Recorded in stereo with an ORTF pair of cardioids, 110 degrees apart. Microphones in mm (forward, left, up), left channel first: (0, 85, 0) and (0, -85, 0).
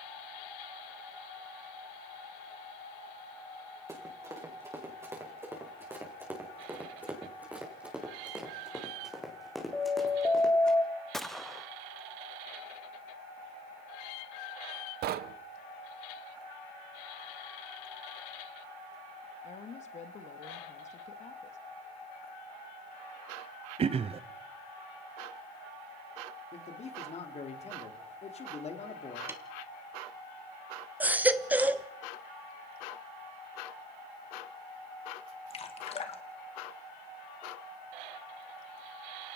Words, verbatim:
Aramis read the letter and passed it to Athos. If the beef is not very tender, it should be laid on a board.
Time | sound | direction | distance
3.9 | running footsteps | 20° right | 7 m
9.7 | a siren | 10° left | 3 m
11.1 | a gunshot | straight ahead | 0.5 m
15.0 | knocking | 70° right | 1.0 m
19.4 | a woman speaking | 45° left | 2 m
23.8 | throat clearing | 35° right | 0.8 m
26.5 | a man speaking | 40° left | 3.5 m
29.3 | a snare drum | 15° right | 2 m
31.0 | a baby crying | 10° right | 1.1 m
35.5 | dripping | 35° left | 2.5 m